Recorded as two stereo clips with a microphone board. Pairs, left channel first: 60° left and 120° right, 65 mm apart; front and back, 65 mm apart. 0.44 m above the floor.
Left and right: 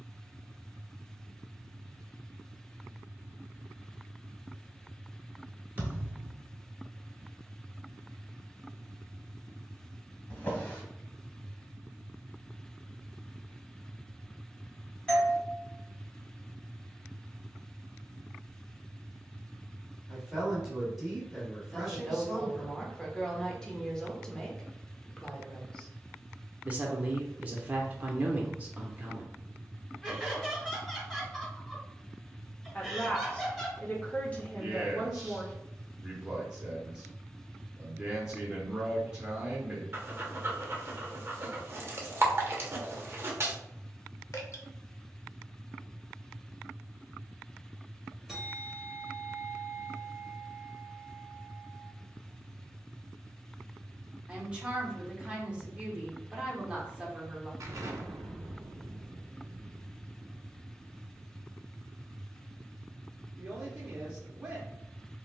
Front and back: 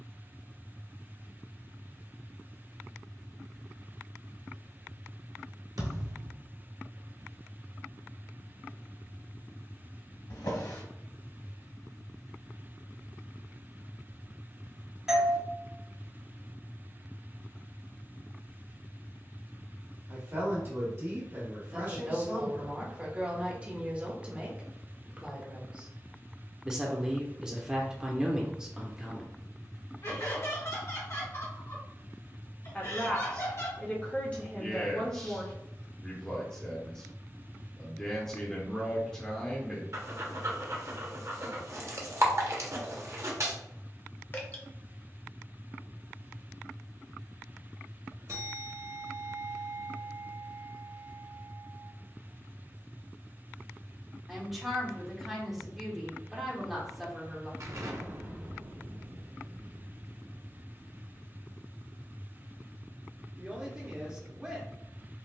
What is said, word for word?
Fell into a deep and refreshing That's a noble slumber. remark for a girl nineteen years old to make, replied Rose. This, I believe, is a fact by no means uncommon. At last, it occurred to him yes, that once more... replied Sadness. A dancing and ragtime may... I am charmed with the kindness of beauty, but I will not suffer her long. The only thing is, when?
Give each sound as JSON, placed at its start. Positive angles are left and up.
{"t": 5.8, "sound": "a thud", "azimuth_deg": 180, "distance_m": 1.2}
{"t": 10.3, "sound": "a drawer", "azimuth_deg": 0, "distance_m": 1.0}
{"t": 15.1, "sound": "a doorbell", "azimuth_deg": 110, "distance_m": 1.2}
{"t": 20.1, "sound": "a man speaking", "azimuth_deg": 155, "distance_m": 1.8}
{"t": 21.7, "sound": "a woman speaking", "azimuth_deg": 125, "distance_m": 0.8}
{"t": 26.6, "sound": "a man speaking", "azimuth_deg": -115, "distance_m": 0.8}
{"t": 30.0, "sound": "laughter", "azimuth_deg": -20, "distance_m": 1.9}
{"t": 32.7, "sound": "a woman speaking", "azimuth_deg": 35, "distance_m": 1.1}
{"t": 34.5, "sound": "a man speaking", "azimuth_deg": -60, "distance_m": 0.8}
{"t": 39.9, "sound": "breathing", "azimuth_deg": -160, "distance_m": 0.6}
{"t": 44.3, "sound": "dripping", "azimuth_deg": 45, "distance_m": 0.7}
{"t": 48.3, "sound": "a bell", "azimuth_deg": 155, "distance_m": 1.1}
{"t": 54.3, "sound": "a woman speaking", "azimuth_deg": -95, "distance_m": 0.9}
{"t": 57.6, "sound": "an explosion", "azimuth_deg": -155, "distance_m": 0.7}
{"t": 63.4, "sound": "a woman speaking", "azimuth_deg": -140, "distance_m": 0.7}